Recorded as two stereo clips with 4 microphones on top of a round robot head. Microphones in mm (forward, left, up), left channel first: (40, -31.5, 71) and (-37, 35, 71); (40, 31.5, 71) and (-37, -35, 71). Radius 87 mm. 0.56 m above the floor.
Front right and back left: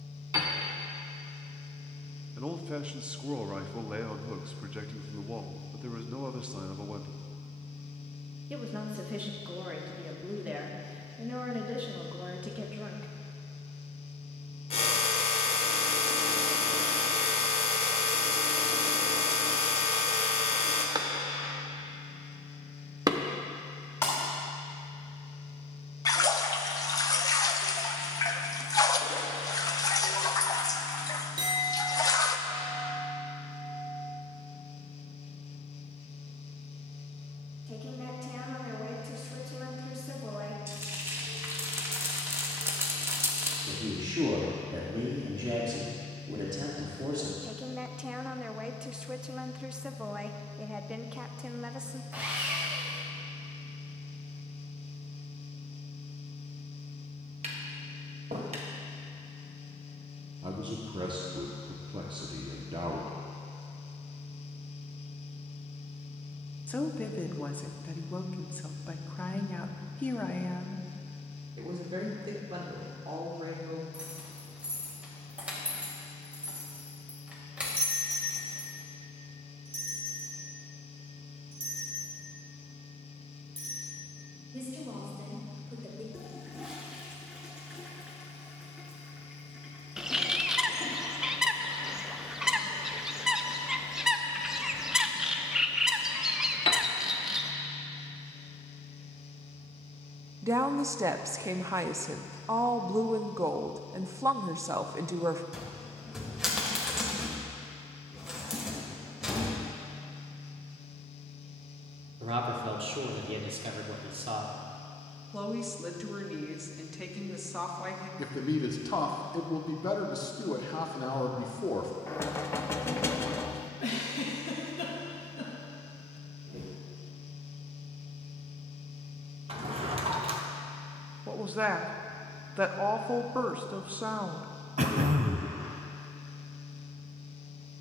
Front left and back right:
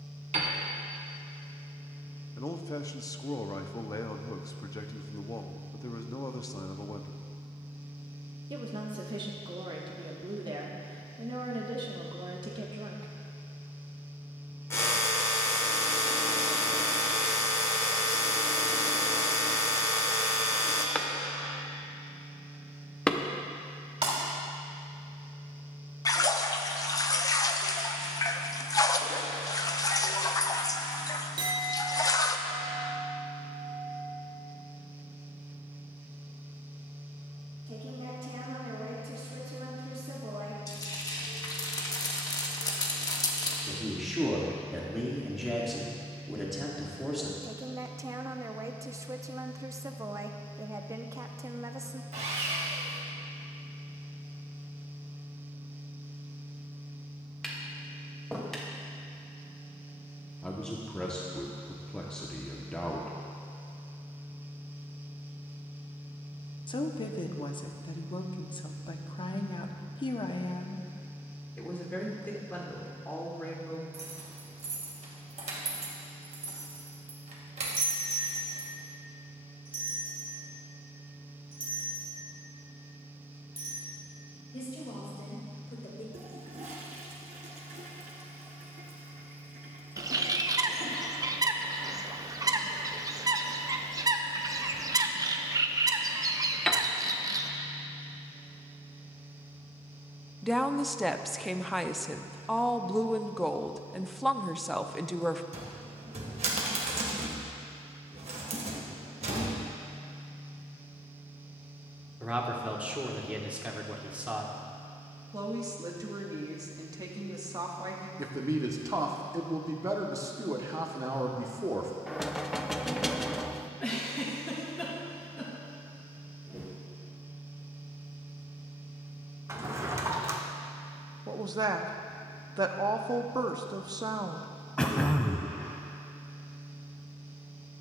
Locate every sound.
0.3 s a piano: 165° right, 1.8 m
2.4 s a man speaking: 65° left, 0.7 m
8.5 s a woman speaking: 150° right, 1.2 m
14.7 s a drill: 25° right, 1.3 m
20.9 s a clap: 115° left, 0.8 m
24.0 s breaking glass: 110° right, 3 m
26.1 s a splash: straight ahead, 0.7 m
31.4 s a clink: straight behind, 1.4 m
37.7 s a woman speaking: 130° right, 2 m
40.7 s frying: 80° left, 1.5 m
43.7 s a man speaking: 130° left, 1.6 m
47.4 s a woman speaking: 145° right, 0.8 m
52.1 s sawing: 150° right, 2 m
57.4 s tapping: 125° left, 1.6 m
60.4 s a man speaking: 120° left, 1.0 m
66.7 s a woman speaking: 30° left, 0.9 m
71.6 s a woman speaking: 110° left, 2.5 m
73.9 s keys jangling: 140° right, 2.0 m
77.8 s a doorbell: 175° left, 3.5 m
84.5 s a woman speaking: 70° left, 3.5 m
86.1 s a toilet flushing: 140° right, 1.4 m
90.0 s a bird: 140° right, 0.7 m
96.7 s a piano: 45° right, 1.1 m
100.4 s a woman speaking: 130° left, 0.6 m
105.5 s a cupboard door: 135° right, 1.6 m
112.2 s a man speaking: 145° left, 1.3 m
115.3 s a woman speaking: 135° right, 1.3 m
118.2 s a man speaking: 85° right, 1.1 m
122.1 s knocking: 55° right, 0.7 m
123.8 s a giggle: 35° right, 2.5 m
126.4 s a whoosh: 145° left, 1.0 m
129.5 s a drawer: 160° left, 0.9 m
131.3 s a woman speaking: 155° right, 0.7 m
134.8 s throat clearing: 120° left, 0.9 m